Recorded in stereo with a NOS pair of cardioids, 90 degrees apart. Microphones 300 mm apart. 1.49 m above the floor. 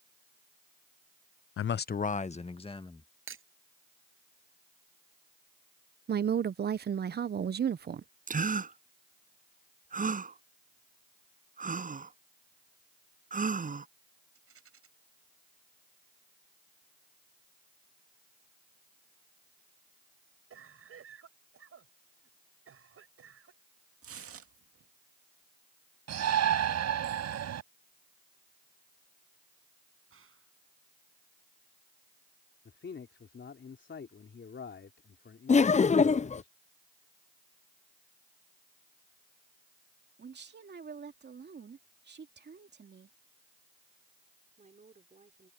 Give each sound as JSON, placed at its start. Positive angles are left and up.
{"t": 1.6, "sound": "a man speaking", "azimuth_deg": 50}
{"t": 3.3, "sound": "breaking glass", "azimuth_deg": -45}
{"t": 6.1, "sound": "a woman speaking", "azimuth_deg": -35}
{"t": 8.3, "sound": "a gasp", "azimuth_deg": -30}
{"t": 14.3, "sound": "a rattle", "azimuth_deg": -50}
{"t": 20.5, "sound": "a cough", "azimuth_deg": -50}
{"t": 24.0, "sound": "tearing paper", "azimuth_deg": -50}
{"t": 26.1, "sound": "a shout", "azimuth_deg": -65}
{"t": 30.1, "sound": "a gunshot", "azimuth_deg": -45}
{"t": 32.6, "sound": "a man speaking", "azimuth_deg": 40}
{"t": 35.5, "sound": "laughter", "azimuth_deg": 25}
{"t": 40.2, "sound": "a woman speaking", "azimuth_deg": -35}
{"t": 44.6, "sound": "a woman speaking", "azimuth_deg": -25}